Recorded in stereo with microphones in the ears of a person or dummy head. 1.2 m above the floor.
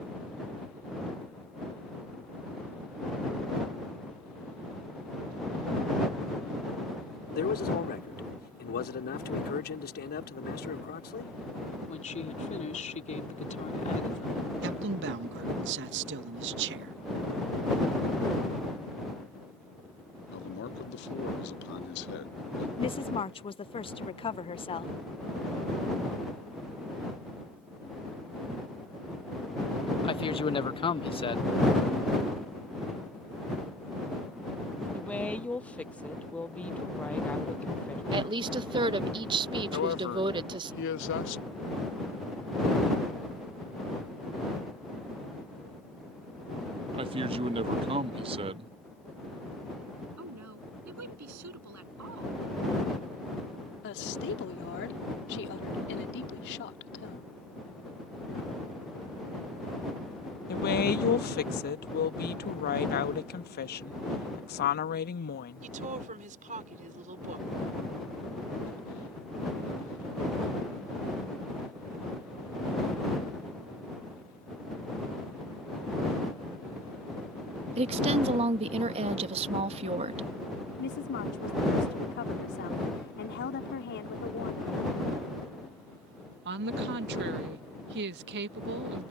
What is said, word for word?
There was his own record. And was it enough to encourage him to stand up to the master of Croxley? When she had finished, she gave the guitar to Agatha. Captain Baumgarten sat still in his chair. The mark of the floor was upon his head. Missus March was the first to recover herself. I feared you would never come, he said. The way you'll fix it will be to write out the confession. At least a third of each speech However, was devoted to... He has asked... I feared you would never come, he said. Oh no, it wouldn't be suitable at all. A stable yard, she uttered in a deeply shocked tone. The way you'll fix it will be to write out a confession exonerating Moyne. He tore from his pocket his little book. It extends along the inner edge of a small fjord. Missus March was the first to recover herself and held up her hand with a warning. On the contrary, he is capable of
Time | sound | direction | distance
7.3 | a man speaking | 45° left (ahead or behind) | ?
11.9 | a woman speaking | 35° left (ahead or behind) | ?
14.6 | a man speaking | 60° right (ahead or behind) | ?
20.3 | a man speaking | 55° left (ahead or behind) | ?
22.8 | a woman speaking | 25° left (ahead or behind) | ?
30.0 | a man speaking | 25° left (ahead or behind) | ?
34.9 | a woman speaking | 5° left (ahead or behind) | ?
38.1 | a woman speaking | 25° right (ahead or behind) | ?
39.7 | a man speaking | 60° left (ahead or behind) | ?
46.9 | a man speaking | 20° right (ahead or behind) | ?
50.2 | a woman speaking | 90° right | ?
53.8 | a woman speaking | 60° left (ahead or behind) | ?
60.5 | a woman speaking | 50° left (ahead or behind) | ?
65.6 | a woman speaking | 40° right (ahead or behind) | ?
77.8 | a woman speaking | 30° right (ahead or behind) | ?
80.8 | a woman speaking | 55° left (ahead or behind) | ?
86.5 | a woman speaking | 55° right (ahead or behind) | ?